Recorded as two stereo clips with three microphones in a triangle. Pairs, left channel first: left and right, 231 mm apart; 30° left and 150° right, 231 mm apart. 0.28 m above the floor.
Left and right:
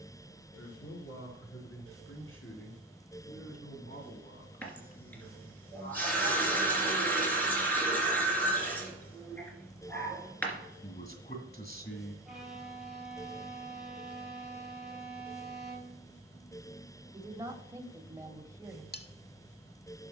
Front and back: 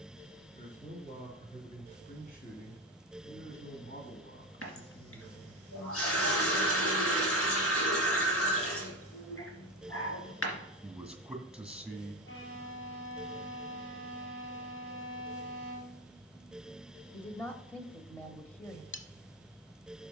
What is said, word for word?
There's no law prohibiting spring shooting, and there is no model law prohibiting He was quick to see He did not think this man would hear him.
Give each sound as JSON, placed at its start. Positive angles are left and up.
{"t": 0.6, "sound": "a man speaking", "azimuth_deg": 85, "distance_m": 4.0}
{"t": 4.6, "sound": "a running tap", "azimuth_deg": 10, "distance_m": 2.5}
{"t": 10.8, "sound": "a man speaking", "azimuth_deg": 125, "distance_m": 2.5}
{"t": 12.2, "sound": "a violin", "azimuth_deg": 0, "distance_m": 1.9}
{"t": 17.1, "sound": "a woman speaking", "azimuth_deg": -40, "distance_m": 0.9}
{"t": 18.9, "sound": "cutlery clinking", "azimuth_deg": 50, "distance_m": 0.9}